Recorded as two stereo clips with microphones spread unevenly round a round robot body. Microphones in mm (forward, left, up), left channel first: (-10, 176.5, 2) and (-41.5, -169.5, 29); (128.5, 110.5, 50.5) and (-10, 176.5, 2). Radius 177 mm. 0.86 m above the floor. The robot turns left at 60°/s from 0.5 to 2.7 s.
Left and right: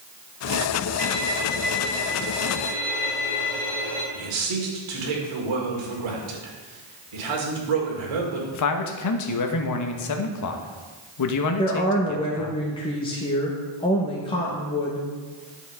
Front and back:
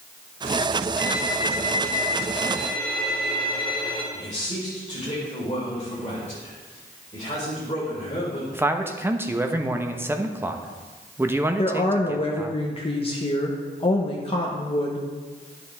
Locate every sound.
1.0 s a violin: 115° right, 2 m; by 4.0 s 140° left, 2 m
4.1 s a man speaking: 95° right, 2.5 m
8.5 s a man speaking: 95° left, 0.9 m
11.6 s a woman speaking: 30° left, 1.0 m